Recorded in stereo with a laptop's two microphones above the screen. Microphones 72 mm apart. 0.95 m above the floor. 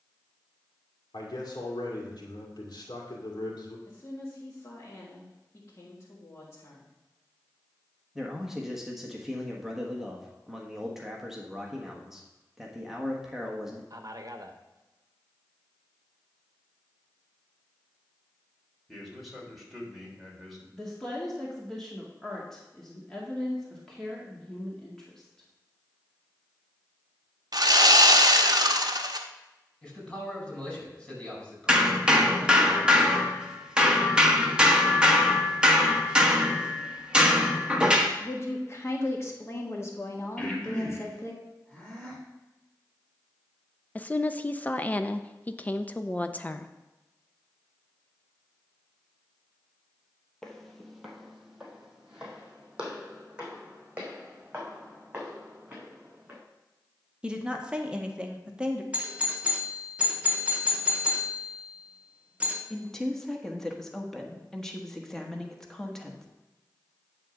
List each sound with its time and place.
1.1 s a man speaking: 80° left, 2.5 m
3.9 s a woman speaking: 50° left (ahead or behind), 1.8 m
8.2 s a man speaking: 5° right (ahead or behind), 1.3 m
13.9 s a man speaking: 55° right (ahead or behind), 0.9 m
18.9 s a man speaking: centre (ahead or behind), 3.5 m
20.7 s a woman speaking: 5° left (ahead or behind), 1.9 m
27.5 s sawing: 65° right (ahead or behind), 0.8 m
29.8 s a man speaking: 10° left (ahead or behind), 5 m
31.7 s hammering: 15° right (ahead or behind), 1.2 m
38.2 s a woman speaking: 40° left (ahead or behind), 1.4 m
40.4 s breathing: 5° left (ahead or behind), 4.5 m
44.0 s a woman speaking: 20° left (ahead or behind), 0.6 m
50.4 s footsteps: 5° left (ahead or behind), 1.6 m; by 56.4 s 25° right (ahead or behind), 5.5 m
57.2 s a woman speaking: 15° right (ahead or behind), 0.9 m
58.9 s a doorbell: 20° right (ahead or behind), 1.2 m
62.7 s a woman speaking: 10° left (ahead or behind), 1.0 m